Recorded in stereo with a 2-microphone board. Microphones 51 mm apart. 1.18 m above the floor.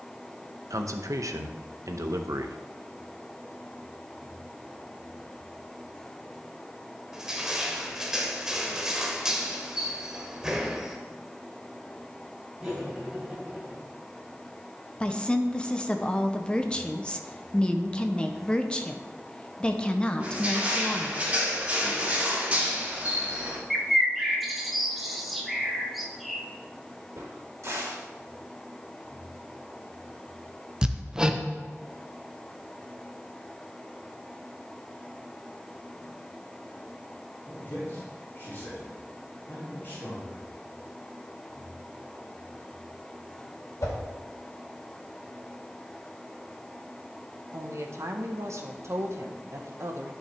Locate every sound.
0.7 s a man speaking: 90° right, 0.7 m
7.1 s crushing: 10° right (ahead or behind), 1.2 m
12.6 s cutlery clinking: 5° right (ahead or behind), 3.5 m
15.0 s a woman speaking: 20° left (ahead or behind), 0.7 m
20.2 s crushing: 20° right (ahead or behind), 3 m
23.7 s a bird: centre (ahead or behind), 1.1 m
27.1 s a crack: 65° right (ahead or behind), 3.5 m
30.8 s hammering: 15° right (ahead or behind), 0.6 m
37.5 s a man speaking: 45° left (ahead or behind), 3 m
43.8 s a whoosh: 75° left (ahead or behind), 2.5 m
47.5 s a woman speaking: 60° right (ahead or behind), 1.1 m